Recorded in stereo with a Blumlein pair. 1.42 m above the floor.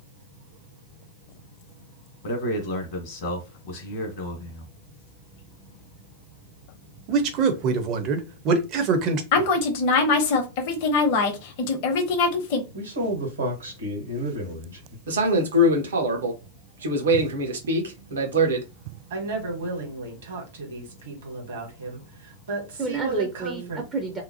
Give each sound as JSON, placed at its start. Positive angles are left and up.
{"t": 2.2, "sound": "a man speaking", "azimuth_deg": 50, "distance_m": 1.0}
{"t": 7.1, "sound": "a man speaking", "azimuth_deg": -40, "distance_m": 0.8}
{"t": 9.3, "sound": "a woman speaking", "azimuth_deg": 45, "distance_m": 0.9}
{"t": 12.7, "sound": "a man speaking", "azimuth_deg": -70, "distance_m": 1.4}
{"t": 15.1, "sound": "a man speaking", "azimuth_deg": -65, "distance_m": 0.9}
{"t": 19.1, "sound": "a woman speaking", "azimuth_deg": -60, "distance_m": 1.4}
{"t": 22.8, "sound": "a woman speaking", "azimuth_deg": -20, "distance_m": 0.6}